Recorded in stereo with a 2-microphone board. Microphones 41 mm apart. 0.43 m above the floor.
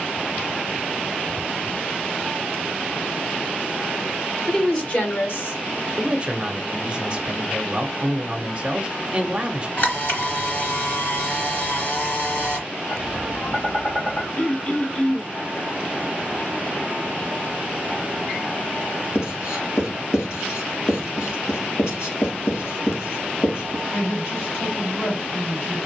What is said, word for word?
But he was generous. The rich are not in the business of spending their wealth only on themselves and lavish. I would just take a breath.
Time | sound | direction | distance
4.5 | a woman speaking | 10° left (ahead or behind) | 1.3 m
6.0 | a man speaking | 25° right (ahead or behind) | 0.9 m
9.8 | a camera shutter | 55° left (ahead or behind) | 2.5 m
12.9 | tapping | 50° left (ahead or behind) | 1.7 m
14.4 | throat clearing | 25° left (ahead or behind) | 0.6 m
19.1 | writing | 85° left | 2.5 m
23.9 | a man speaking | 70° left (ahead or behind) | 3 m